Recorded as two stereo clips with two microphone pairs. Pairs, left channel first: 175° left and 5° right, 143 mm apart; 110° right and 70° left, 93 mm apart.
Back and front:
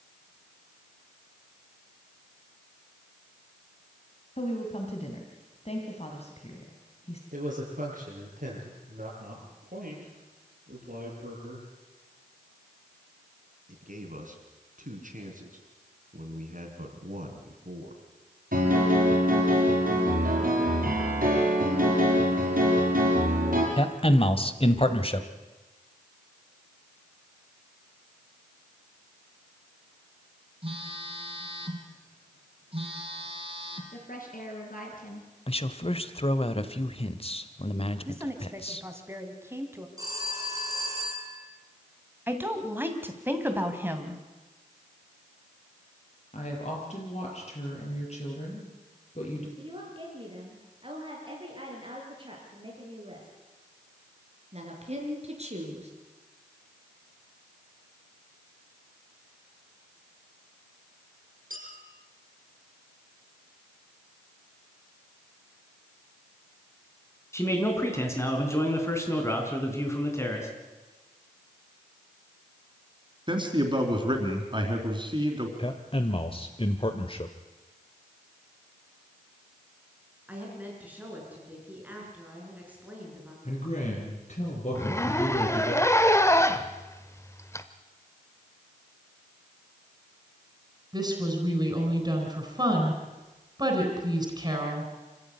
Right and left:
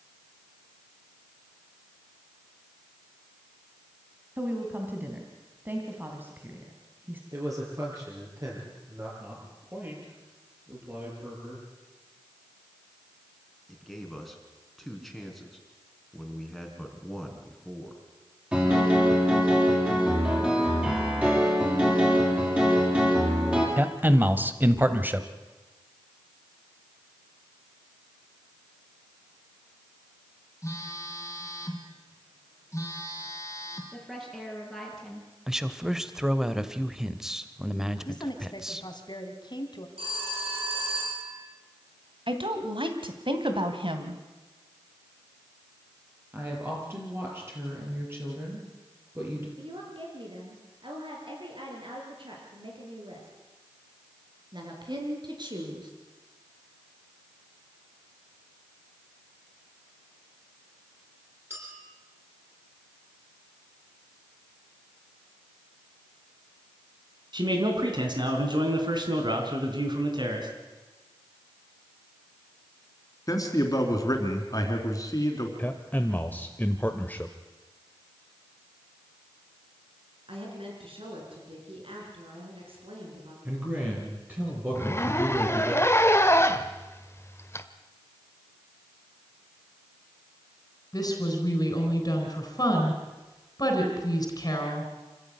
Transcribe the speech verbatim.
So we would come to dinner, thank the Father Superior. He's It was a function intended, not on point, replied Herbert. It gave us two chances when we had but one before. Cat and Mouse in Partnership. The fresh air revived him. I shall first throw out a few hints on the management this of pets. This unexpected prosperity came to a... I don't like to think about him. I have often watched her and your children, but you... Do you won't give you them. I will have every item out of the truck and make a new list. Not a pin to choose. She made no pretense now of enjoying the first snowdrops or the view from the terrace. Since the above was written, I have received a Cat and Mouse in Partnership. I had meant to show it to Dickie after I had explained about... And Gran, tell Bucket to This was really only done for fun, but it pleased Carol.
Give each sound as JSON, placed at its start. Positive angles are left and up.
{"t": 4.4, "sound": "a woman speaking", "azimuth_deg": 140, "distance_m": 3.0}
{"t": 7.3, "sound": "a man speaking", "azimuth_deg": 20, "distance_m": 9.5}
{"t": 9.2, "sound": "a man speaking", "azimuth_deg": 5, "distance_m": 8.0}
{"t": 13.7, "sound": "a man speaking", "azimuth_deg": -20, "distance_m": 4.0}
{"t": 18.5, "sound": "a piano", "azimuth_deg": -5, "distance_m": 6.5}
{"t": 23.8, "sound": "a man speaking", "azimuth_deg": 135, "distance_m": 1.5}
{"t": 30.6, "sound": "a phone buzzing", "azimuth_deg": -50, "distance_m": 3.5}
{"t": 33.9, "sound": "a woman speaking", "azimuth_deg": 155, "distance_m": 5.5}
{"t": 35.5, "sound": "a man speaking", "azimuth_deg": 155, "distance_m": 1.1}
{"t": 38.0, "sound": "a woman speaking", "azimuth_deg": -75, "distance_m": 3.0}
{"t": 40.0, "sound": "a phone ringing", "azimuth_deg": 60, "distance_m": 6.5}
{"t": 42.3, "sound": "a woman speaking", "azimuth_deg": 70, "distance_m": 2.0}
{"t": 46.3, "sound": "a woman speaking", "azimuth_deg": 135, "distance_m": 6.5}
{"t": 49.6, "sound": "a woman speaking", "azimuth_deg": 50, "distance_m": 6.0}
{"t": 54.5, "sound": "a woman speaking", "azimuth_deg": 35, "distance_m": 5.0}
{"t": 61.5, "sound": "a clink", "azimuth_deg": 5, "distance_m": 7.0}
{"t": 67.3, "sound": "a man speaking", "azimuth_deg": 105, "distance_m": 4.0}
{"t": 73.3, "sound": "a man speaking", "azimuth_deg": -60, "distance_m": 3.5}
{"t": 75.6, "sound": "a man speaking", "azimuth_deg": -170, "distance_m": 1.1}
{"t": 80.3, "sound": "a woman speaking", "azimuth_deg": 75, "distance_m": 6.0}
{"t": 83.5, "sound": "a man speaking", "azimuth_deg": 140, "distance_m": 5.0}
{"t": 84.8, "sound": "a zipper", "azimuth_deg": -135, "distance_m": 1.1}
{"t": 90.9, "sound": "a woman speaking", "azimuth_deg": -65, "distance_m": 4.0}